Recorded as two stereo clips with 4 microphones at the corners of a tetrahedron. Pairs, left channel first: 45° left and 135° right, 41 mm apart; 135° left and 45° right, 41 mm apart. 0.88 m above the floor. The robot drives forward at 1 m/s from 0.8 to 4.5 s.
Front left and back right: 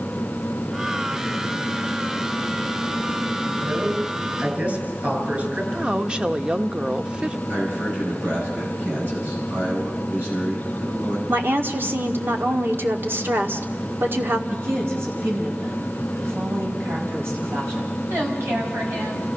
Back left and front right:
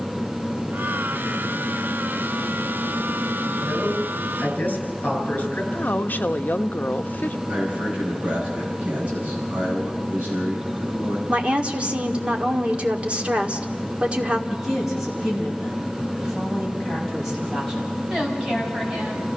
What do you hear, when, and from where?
3.6 s a man speaking: straight behind, 6.5 m
5.7 s a woman speaking: 165° left, 0.9 m
7.5 s a man speaking: 105° right, 8.5 m
11.3 s a woman speaking: 105° right, 1.8 m
14.5 s a woman speaking: 130° right, 6.5 m
18.1 s a woman speaking: 125° right, 5.5 m